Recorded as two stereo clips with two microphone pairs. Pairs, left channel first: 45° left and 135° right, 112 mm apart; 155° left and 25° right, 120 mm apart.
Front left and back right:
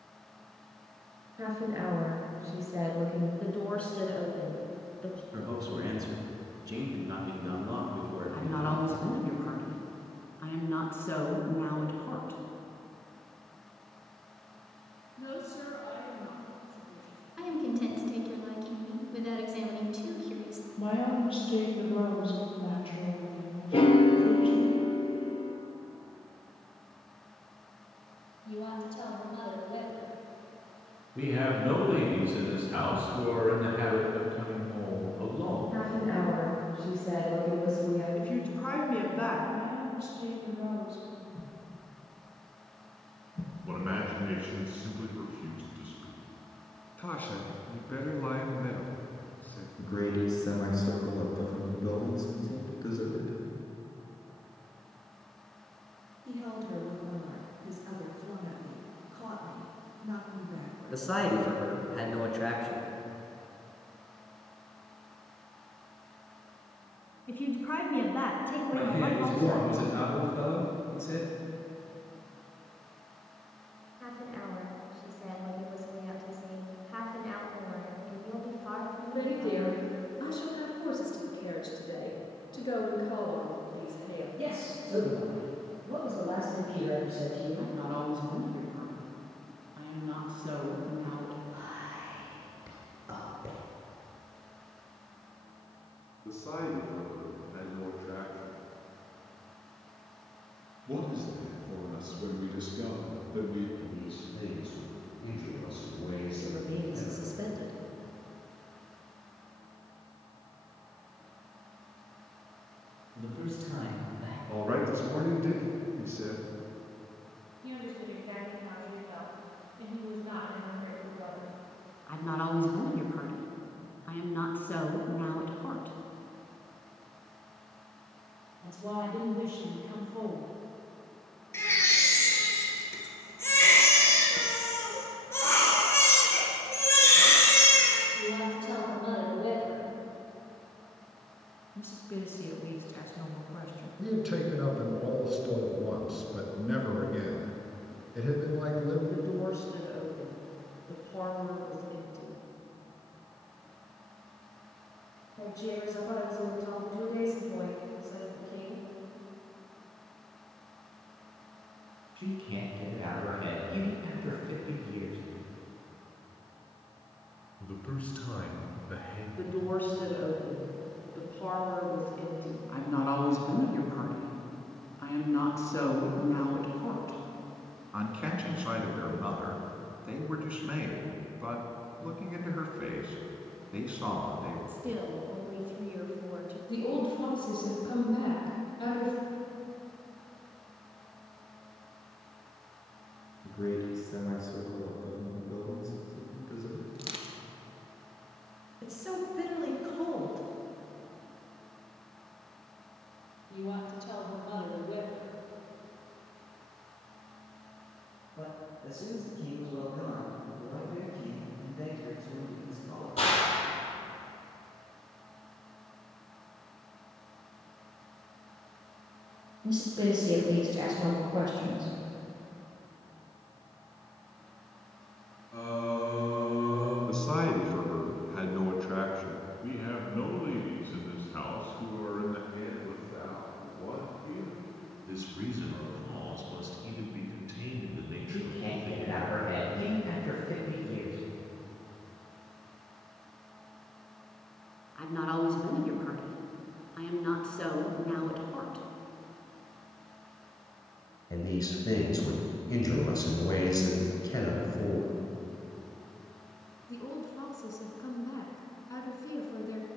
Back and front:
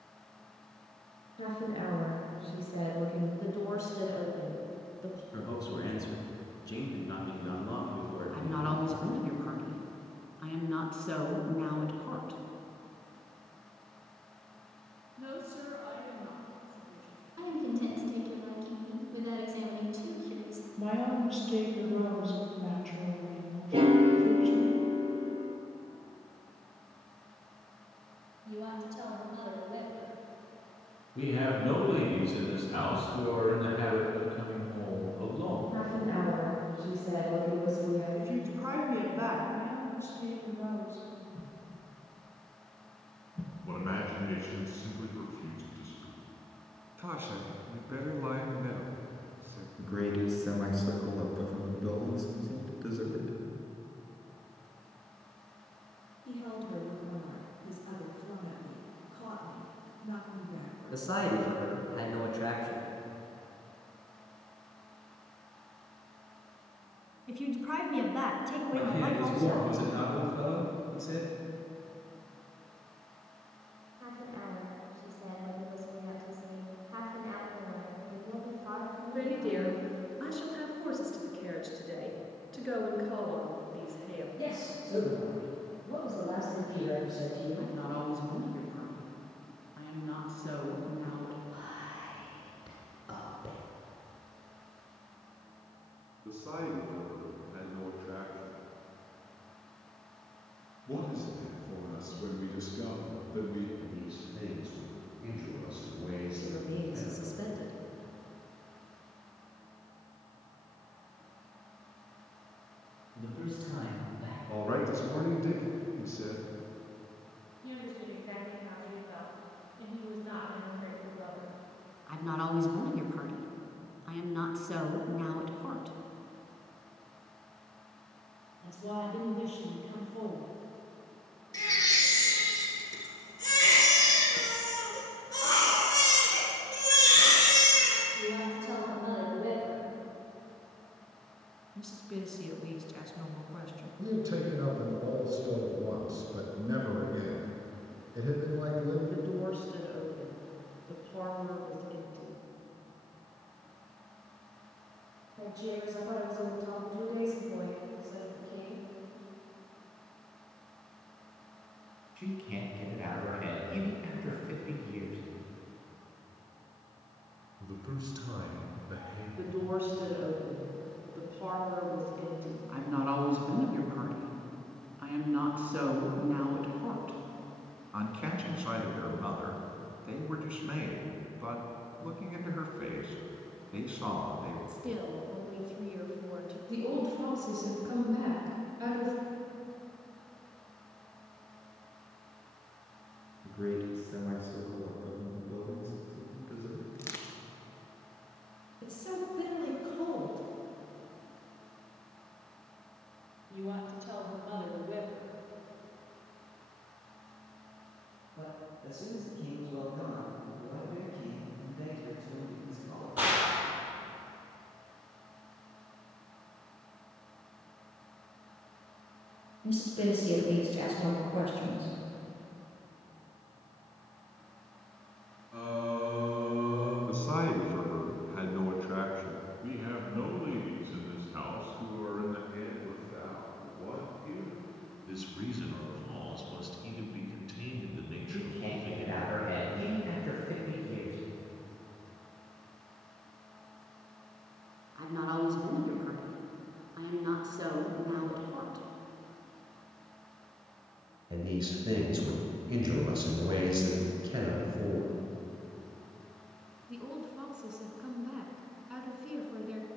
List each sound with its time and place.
1.4 s a woman speaking: 170° left, 1.9 m
3.4 s a woman speaking: 115° left, 2.0 m
5.3 s a man speaking: 170° right, 1.7 m
8.3 s a woman speaking: 80° left, 1.1 m
15.2 s a woman speaking: 30° left, 1.6 m
17.4 s a woman speaking: 60° right, 1.5 m
20.8 s a woman speaking: 70° left, 2.5 m
23.7 s a piano: 15° left, 0.7 m
28.4 s a woman speaking: 30° left, 2 m
31.1 s a man speaking: 155° left, 2.5 m
35.7 s a woman speaking: 120° left, 2 m
38.1 s a woman speaking: 15° right, 1.5 m
39.5 s a woman speaking: 140° right, 3.5 m
41.4 s a whoosh: 75° left, 1.5 m
43.6 s a man speaking: 170° left, 1.3 m
47.0 s a man speaking: 5° left, 1.0 m
49.8 s a man speaking: 65° left, 2 m
56.2 s a woman speaking: 175° left, 2 m
60.9 s a man speaking: 130° left, 1.6 m
67.3 s a woman speaking: 65° left, 1.1 m
68.7 s a man speaking: 100° left, 2.5 m
74.0 s a woman speaking: 55° right, 1.6 m
79.1 s a woman speaking: 65° left, 1.9 m
84.4 s a man speaking: 155° right, 3 m
87.5 s a woman speaking: 155° right, 1.5 m
91.5 s whispering: 100° right, 1.8 m
96.2 s a man speaking: 40° left, 1.4 m
100.9 s a man speaking: 160° right, 2 m
103.8 s a man speaking: 55° left, 2.5 m
106.4 s a man speaking: 165° right, 1.6 m
113.2 s a man speaking: 165° right, 3.5 m
114.5 s a man speaking: 175° right, 1.5 m
117.6 s a woman speaking: 160° right, 2.5 m
122.1 s a woman speaking: 70° left, 1.0 m
128.6 s a woman speaking: 155° left, 3 m
131.5 s a baby crying: 105° left, 1.4 m
138.2 s a woman speaking: 40° left, 2.5 m
141.8 s a woman speaking: 75° left, 1.2 m
144.0 s a man speaking: 50° right, 1.5 m
149.1 s a woman speaking: 90° left, 1.5 m
155.4 s a woman speaking: 15° left, 2.0 m
162.2 s a man speaking: 110° right, 3 m
167.6 s a man speaking: 25° right, 1.3 m
169.4 s a woman speaking: 10° left, 1.5 m
172.7 s a woman speaking: 35° left, 1.4 m
177.9 s a man speaking: 85° right, 1.2 m
184.7 s a woman speaking: 95° right, 1.1 m
186.7 s a woman speaking: 25° left, 2 m
193.4 s a man speaking: 90° left, 2.5 m
196.9 s crushing: 145° right, 0.6 m
198.8 s a woman speaking: 140° left, 2 m
203.5 s a woman speaking: 40° left, 2.0 m
208.4 s a man speaking: 95° left, 2.5 m
213.2 s a gunshot: 50° left, 2 m
219.6 s a woman speaking: straight behind, 2.5 m
225.5 s singing: 45° left, 1.8 m
227.1 s a man speaking: 120° left, 1.1 m
229.6 s a man speaking: 10° left, 1.1 m
232.5 s a man speaking: 75° left, 2 m
235.1 s a man speaking: 120° right, 1.8 m
238.3 s a man speaking: 90° left, 2 m
244.9 s a woman speaking: 30° right, 1.2 m
251.3 s a man speaking: 10° left, 1.7 m
256.9 s a woman speaking: 50° left, 1.1 m